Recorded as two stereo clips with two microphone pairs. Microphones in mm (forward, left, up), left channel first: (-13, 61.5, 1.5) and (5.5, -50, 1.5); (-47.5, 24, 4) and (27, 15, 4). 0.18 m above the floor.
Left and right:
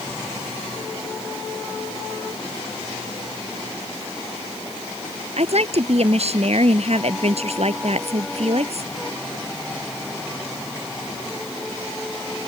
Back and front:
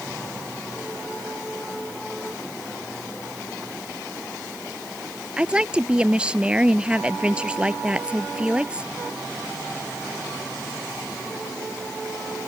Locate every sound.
5.4 s a woman speaking: 80° right